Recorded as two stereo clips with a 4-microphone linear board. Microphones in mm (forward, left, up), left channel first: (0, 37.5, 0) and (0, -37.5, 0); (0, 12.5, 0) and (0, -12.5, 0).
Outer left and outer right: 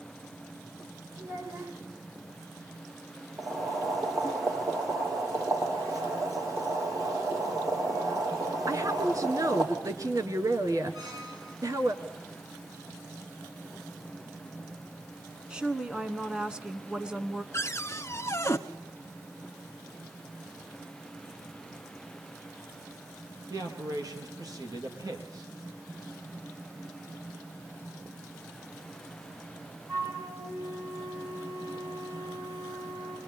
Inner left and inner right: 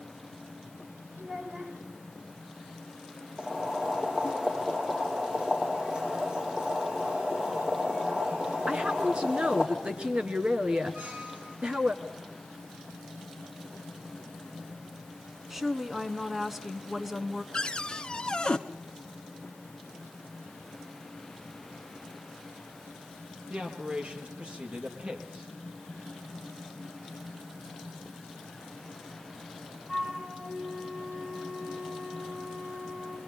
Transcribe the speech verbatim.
I happen to know that the King of Euralia, however... Surely I am not asking what is unworkable. The operations proceeded apace.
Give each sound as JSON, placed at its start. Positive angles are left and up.
{"t": 1.2, "sound": "a child speaking", "side_deg": -50, "distance_m": 9.0}
{"t": 3.4, "sound": "boiling", "side_deg": -55, "distance_m": 5.0}
{"t": 8.7, "sound": "a woman speaking", "side_deg": -50, "distance_m": 2.0}
{"t": 10.9, "sound": "a squeak", "side_deg": -65, "distance_m": 3.5}
{"t": 15.5, "sound": "a woman speaking", "side_deg": -10, "distance_m": 1.1}
{"t": 17.5, "sound": "a cupboard door", "side_deg": 35, "distance_m": 1.0}
{"t": 23.5, "sound": "a man speaking", "side_deg": -55, "distance_m": 3.5}
{"t": 29.9, "sound": "a flute", "side_deg": -40, "distance_m": 10.0}